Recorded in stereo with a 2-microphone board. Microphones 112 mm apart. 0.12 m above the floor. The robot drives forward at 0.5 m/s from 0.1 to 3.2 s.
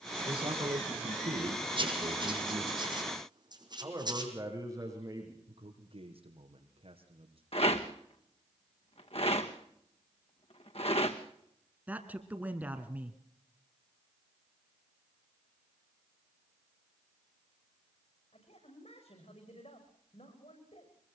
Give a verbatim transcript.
This oscillation continues until mid-June. However, that is as it may be. Mukoki gazed a moment, casting up his purse. That took the wind out of me. I can't imagine how they did it up. Not one bit.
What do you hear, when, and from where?
0.2 s a man speaking: 55° right (ahead or behind), 6.5 m; by 2.7 s 50° right (ahead or behind), 7.5 m
1.8 s writing: 50° right (ahead or behind), 3 m; by 4.3 s 40° right (ahead or behind), 3.5 m
3.8 s a man speaking: 30° right (ahead or behind), 8.5 m
5.5 s a man speaking: 60° right (ahead or behind), 4.5 m
7.5 s a rattle: 65° left (ahead or behind), 2 m
11.9 s a man speaking: 15° right (ahead or behind), 1.6 m
18.3 s a man speaking: 70° left (ahead or behind), 8 m